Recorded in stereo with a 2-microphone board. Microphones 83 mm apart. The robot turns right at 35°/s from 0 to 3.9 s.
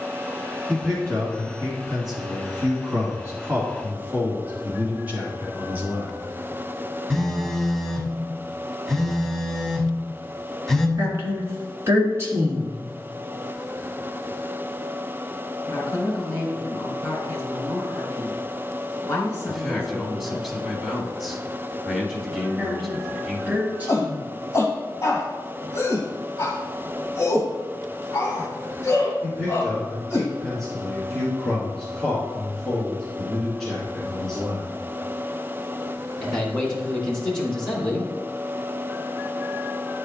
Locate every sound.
0.7 s a man speaking: 135° right, 2 m; by 6.2 s 25° right, 2 m
7.1 s a phone buzzing: 5° left (ahead or behind), 1.0 m
11.0 s a woman speaking: 30° right (ahead or behind), 2 m
15.7 s a woman speaking: 30° left (ahead or behind), 3 m
19.5 s a man speaking: centre (ahead or behind), 1.6 m
22.6 s a woman speaking: 20° right (ahead or behind), 3.5 m
23.9 s a shout: 35° left (ahead or behind), 1.5 m
29.2 s a man speaking: centre (ahead or behind), 3 m
36.2 s a man speaking: 10° left (ahead or behind), 3 m